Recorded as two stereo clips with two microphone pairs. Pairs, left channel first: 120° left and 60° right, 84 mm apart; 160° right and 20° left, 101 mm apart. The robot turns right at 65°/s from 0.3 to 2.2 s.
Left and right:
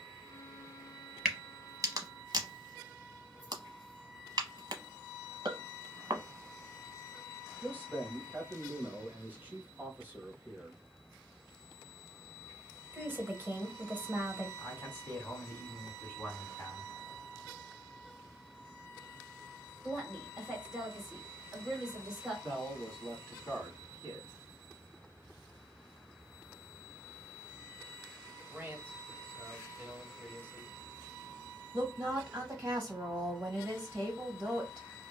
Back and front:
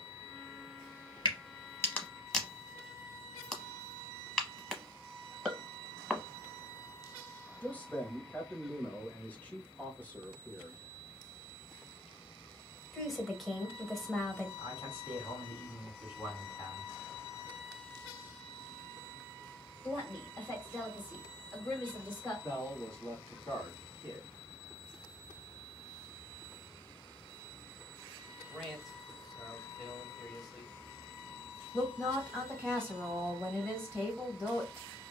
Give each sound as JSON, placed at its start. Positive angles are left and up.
{"t": 1.2, "sound": "a crack", "azimuth_deg": -140, "distance_m": 0.8}
{"t": 7.6, "sound": "a man speaking", "azimuth_deg": -105, "distance_m": 1.0}
{"t": 12.9, "sound": "a woman speaking", "azimuth_deg": -75, "distance_m": 0.9}
{"t": 14.6, "sound": "a man speaking", "azimuth_deg": 175, "distance_m": 2.0}
{"t": 19.8, "sound": "a woman speaking", "azimuth_deg": -150, "distance_m": 1.4}
{"t": 22.4, "sound": "a man speaking", "azimuth_deg": 170, "distance_m": 1.6}
{"t": 28.5, "sound": "a man speaking", "azimuth_deg": -75, "distance_m": 0.9}
{"t": 31.7, "sound": "a woman speaking", "azimuth_deg": -80, "distance_m": 1.1}